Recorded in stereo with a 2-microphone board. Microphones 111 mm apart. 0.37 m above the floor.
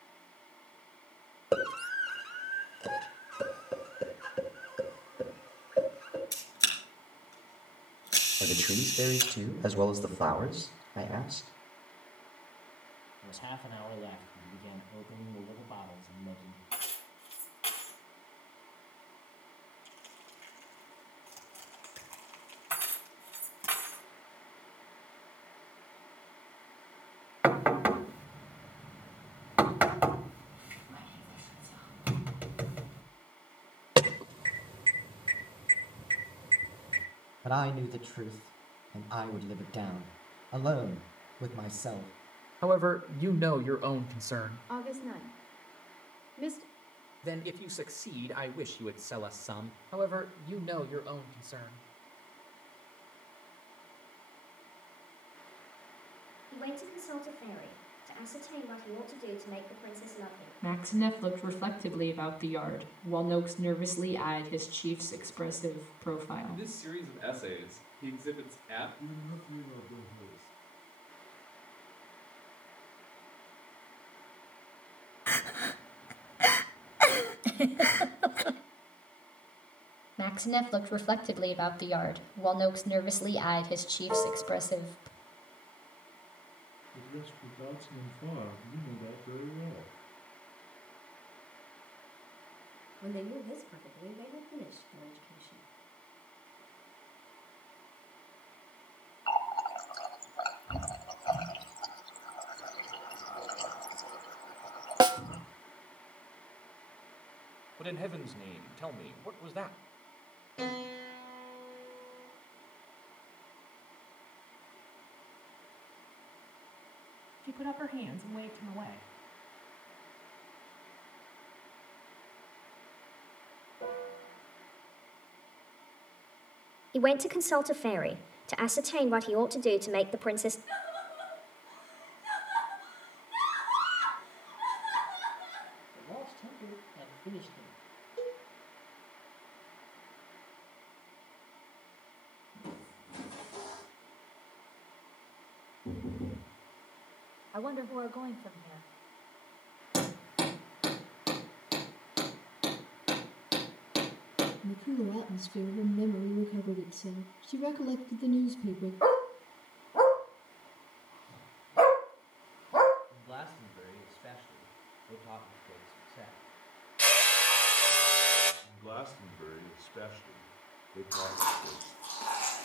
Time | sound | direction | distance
1.5 | a scream | 5° right (ahead or behind) | 1.8 m
6.3 | a camera shutter | 35° left (ahead or behind) | 3 m
8.4 | a man speaking | 40° right (ahead or behind) | 1.6 m
13.2 | a man speaking | 45° left (ahead or behind) | 2.5 m
16.7 | keys jangling | 70° left (ahead or behind) | 2.5 m
19.9 | crushing | 20° right (ahead or behind) | 4 m
22.7 | keys jangling | 20° right (ahead or behind) | 2.5 m
27.4 | knocking | 15° right (ahead or behind) | 1.3 m
34.0 | an alarm | 45° right (ahead or behind) | 0.9 m
37.4 | a man speaking | 55° right (ahead or behind) | 1.8 m
42.6 | a man speaking | 30° right (ahead or behind) | 1.0 m
44.7 | a woman speaking | 10° right (ahead or behind) | 1.3 m
47.2 | a man speaking | 30° right (ahead or behind) | 0.9 m
49.9 | a man speaking | 45° right (ahead or behind) | 1.1 m
56.5 | a man speaking | 35° left (ahead or behind) | 6.5 m
60.6 | a woman speaking | 20° left (ahead or behind) | 3.5 m
66.5 | a man speaking | 15° right (ahead or behind) | 6 m
69.0 | a man speaking | 75° left (ahead or behind) | 4.5 m
75.3 | crying | 20° left (ahead or behind) | 0.5 m
77.4 | a giggle | 15° right (ahead or behind) | 0.6 m
80.2 | a woman speaking | 40° left (ahead or behind) | 1.6 m
84.1 | a piano | 20° right (ahead or behind) | 1.4 m
86.9 | a man speaking | 75° left (ahead or behind) | 4.5 m
93.0 | a woman speaking | 20° right (ahead or behind) | 4 m
99.3 | a running tap | 50° left (ahead or behind) | 1.2 m
105.0 | a snare drum | 40° right (ahead or behind) | 0.6 m
107.8 | a man speaking | centre (ahead or behind) | 1.5 m
110.6 | a piano | 10° left (ahead or behind) | 8 m
117.4 | a woman speaking | 20° right (ahead or behind) | 2.5 m
123.8 | a piano | 50° left (ahead or behind) | 5.5 m
126.9 | a man speaking | centre (ahead or behind) | 0.9 m
130.7 | a scream | 30° left (ahead or behind) | 6.5 m
135.9 | a man speaking | 50° left (ahead or behind) | 4.5 m
138.2 | a cowbell | 65° left (ahead or behind) | 3.5 m
142.5 | crushing | 45° left (ahead or behind) | 8 m
145.8 | knocking | 65° left (ahead or behind) | 5.5 m
147.5 | a woman speaking | 45° right (ahead or behind) | 1.6 m
149.9 | hammering | centre (ahead or behind) | 9 m
154.6 | a woman speaking | 60° left (ahead or behind) | 3.5 m
159.0 | a dog barking | 40° left (ahead or behind) | 6 m
163.1 | a man speaking | centre (ahead or behind) | 2.5 m
167.0 | hammering | 15° left (ahead or behind) | 1.0 m
168.6 | a man speaking | 30° left (ahead or behind) | 3.5 m
171.1 | chewing | 15° left (ahead or behind) | 7.5 m